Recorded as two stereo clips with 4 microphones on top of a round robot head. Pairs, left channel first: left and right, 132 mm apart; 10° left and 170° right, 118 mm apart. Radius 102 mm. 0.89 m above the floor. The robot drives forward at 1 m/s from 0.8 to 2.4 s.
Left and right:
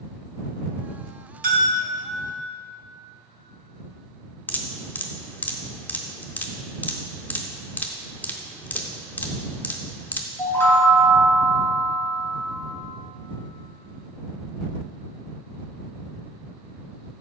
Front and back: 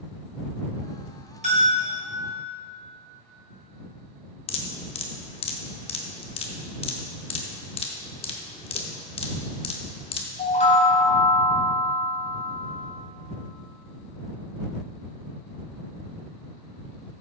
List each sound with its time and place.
1.4 s a bell: 125° right, 0.9 m; by 2.1 s 150° right, 1.3 m
4.5 s dripping: 15° left, 0.6 m
10.4 s a chime: 15° left, 1.7 m